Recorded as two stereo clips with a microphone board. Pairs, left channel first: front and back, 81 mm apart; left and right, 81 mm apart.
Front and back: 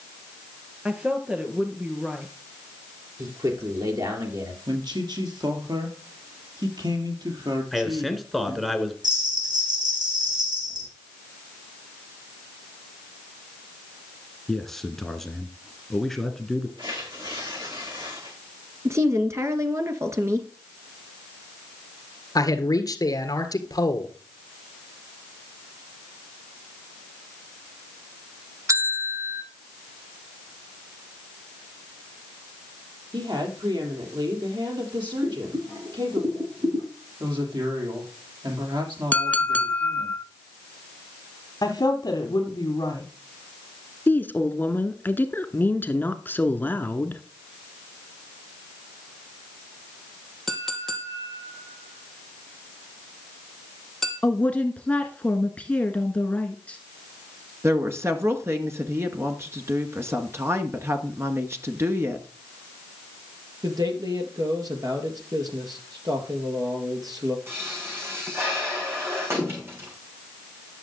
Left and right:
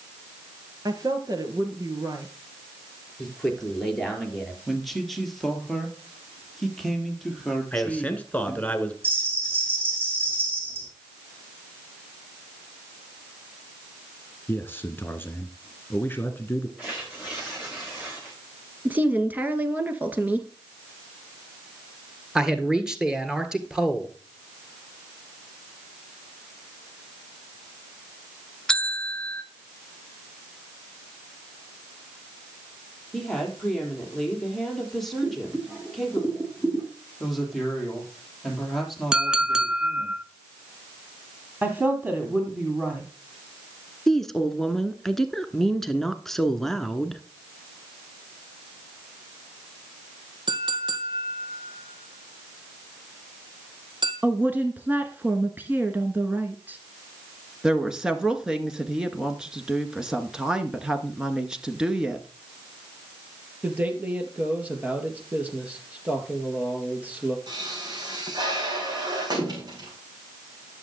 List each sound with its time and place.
0.8 s a woman speaking: 110° right, 1.9 m
3.2 s a man speaking: 175° left, 3 m
4.7 s a man speaking: straight behind, 2.5 m
7.7 s a man speaking: 95° left, 1.5 m
9.0 s a bell: 155° right, 6.5 m
14.5 s a man speaking: 80° left, 1.8 m
16.8 s tearing paper: 165° right, 8.5 m
18.9 s a woman speaking: 150° right, 1.5 m
22.4 s a man speaking: 10° right, 1.7 m
28.7 s a bell: 170° left, 0.8 m
33.1 s a woman speaking: 175° left, 3.5 m
35.2 s boiling: 165° right, 9.5 m
37.2 s a woman speaking: straight behind, 3.5 m
39.1 s a clink: 30° right, 0.6 m
41.6 s a woman speaking: 25° right, 2.5 m
44.1 s a woman speaking: 15° left, 1.1 m
50.5 s a clink: 90° right, 3 m
54.2 s a woman speaking: 55° right, 1.2 m
57.6 s a woman speaking: 165° right, 1.3 m
63.6 s a man speaking: 155° right, 2.5 m
67.5 s a pop: 120° right, 5 m